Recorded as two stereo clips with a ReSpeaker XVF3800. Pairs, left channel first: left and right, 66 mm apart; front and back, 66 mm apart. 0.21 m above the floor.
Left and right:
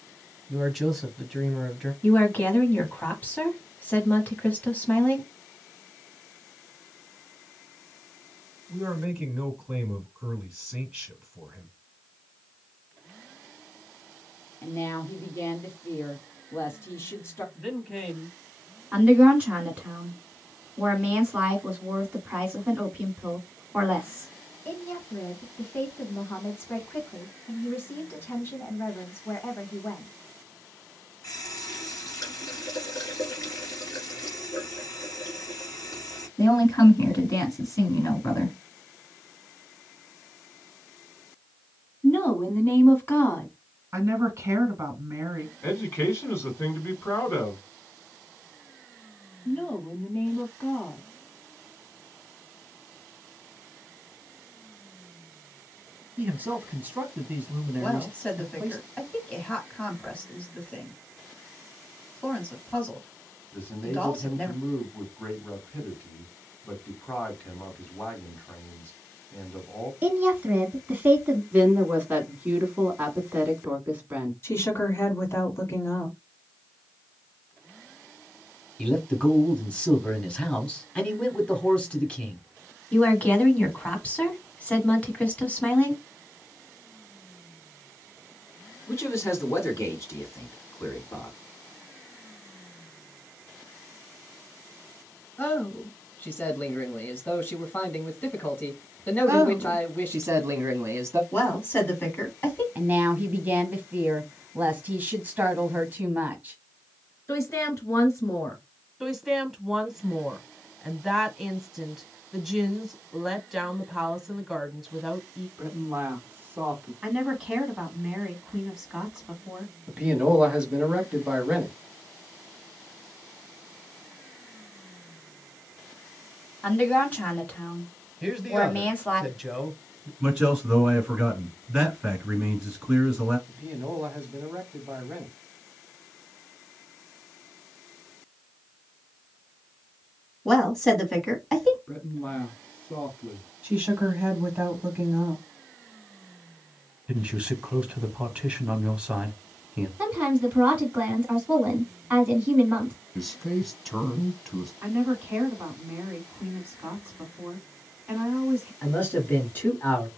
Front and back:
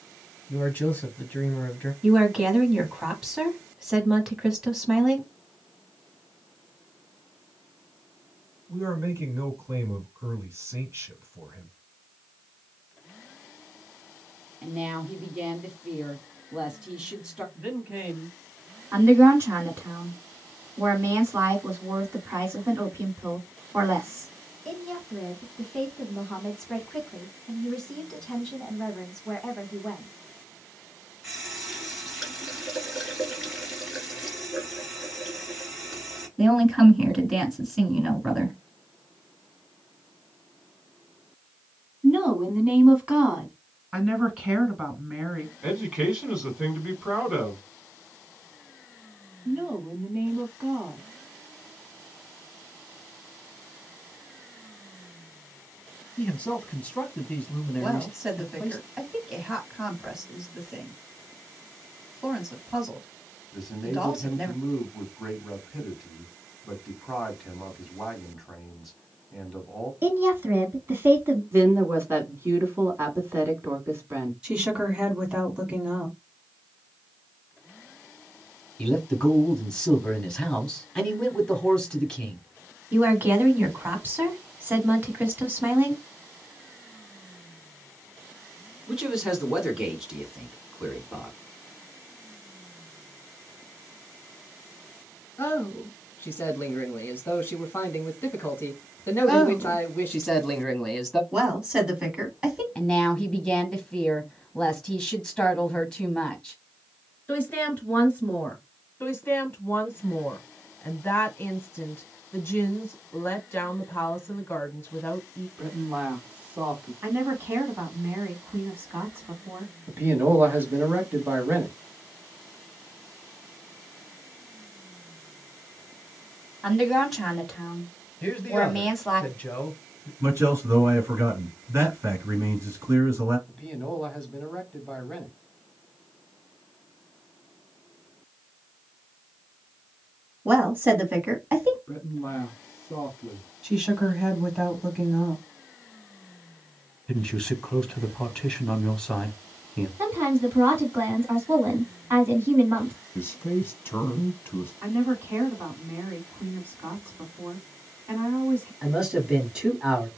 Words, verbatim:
You are Joseph, the dreamer of dreams. You are gathering your crops, sir? Said Monte Cristo, smiling. We are making no claim of early saintship for him. And now he began to fear lest he should start. Then came underground Chinatown, where a man's life was worth the price of an opium pill or less. In Yathrib, the faith of Muhammad spread quickly, and he received attention and reverence wherever he went. They only come here to dance and sing, you know, brother. No, in the name of God. I never cared about Mary. Education is a thing to be proud of. No, in the name of God. He himself constructed these luminaries. Well, said the vicar, I think a hot compress is the thing. Florence looked puzzled. This enabled him never... to move with great rapidity, but deprived him of his wagon trains and of all... In Yathrib, the faith of... Then there was that beautiful, apathetic Dorcas Brent. She shook her head without looking up. He left the gold and silver in his house, and he went with the horse to the king. You are gathering your crops, sir? Said Monte Cristo, smiling. Which of us has the weather gauge, do you think? Queried Bob. Oh, she said lingeringly, as though she were finding with difficulty the note oh. in which I wish, she said lingeringly, as though... Well, said the vicar, I think... And now he began to fear lest he should startle her too much. So he stamped once more. So he stamped once more, and that instant the jinns let down the palace and the gardens without eating. Breton laughed softly. I never cared about Mary, Queen of Scots, before. The pianola has been erected by Rennie. Underground Chinatown. Here's the other, man's life, said Joe. Much else, though, I have forgotten. That fact remains as clear as the last. The pianola has been erected by Rennie. Well, said the vicar, I think... Breton laughed softly. She shook her head without looking up. Didn't you sit close to the partition on your side? Here. Sometimes the parotid glands are swollen, as in human mumps. His face turned to a... I never cared about Mary, Queen of Scots, before, and I always... I must have been two hours.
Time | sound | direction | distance
0.5 | a man speaking | straight ahead | 1.1 m
2.0 | a woman speaking | 110° left | 1.1 m
8.7 | a man speaking | 160° right | 2 m
14.6 | a woman speaking | 110° left | 1.4 m
17.6 | a man speaking | 170° left | 1.4 m
18.9 | a woman speaking | 145° right | 2.0 m
24.6 | a woman speaking | 75° left | 1.6 m
31.2 | a running tap | 95° left | 1.7 m
36.4 | a woman speaking | 100° left | 2.5 m
42.0 | a woman speaking | 120° left | 1.4 m
43.9 | a woman speaking | 115° right | 1.8 m
45.6 | a man speaking | 110° left | 1.8 m
49.5 | a woman speaking | 125° left | 1.4 m
56.2 | a man speaking | 55° right | 1.1 m
57.8 | a woman speaking | 115° left | 1.3 m
63.5 | a man speaking | 90° left | 1.6 m
70.0 | a woman speaking | 145° right | 1.3 m
71.5 | a woman speaking | 150° right | 1.5 m
74.4 | a woman speaking | 115° left | 1.4 m
78.8 | a man speaking | 55° left | 1.0 m
82.9 | a woman speaking | 145° left | 1.5 m
88.9 | a man speaking | 105° left | 1.8 m
95.4 | a man speaking | 45° left | 1.4 m
99.3 | a man speaking | 85° right | 1.3 m
101.3 | a woman speaking | 115° left | 1.8 m
102.8 | a woman speaking | 70° right | 1.2 m
107.3 | a woman speaking | 60° left | 1.9 m
109.0 | a woman speaking | 5° left | 1.2 m
115.6 | a man speaking | 130° right | 1.2 m
117.0 | a woman speaking | 165° right | 1.3 m
119.9 | a man speaking | 155° right | 1.2 m
126.6 | a woman speaking | 90° left | 1.3 m
128.2 | a man speaking | 10° right | 1.0 m
130.2 | a man speaking | 165° right | 2 m
133.5 | a man speaking | 95° right | 1.5 m
140.4 | a woman speaking | 170° left | 1.3 m
141.9 | a man speaking | 35° left | 1.7 m
143.6 | a woman speaking | 105° right | 1.0 m
147.1 | a man speaking | 60° right | 1.0 m
150.0 | a woman speaking | 150° right | 1.9 m
153.2 | a man speaking | 5° left | 1.2 m
154.8 | a woman speaking | 145° right | 1.9 m
158.8 | a man speaking | 115° left | 1.4 m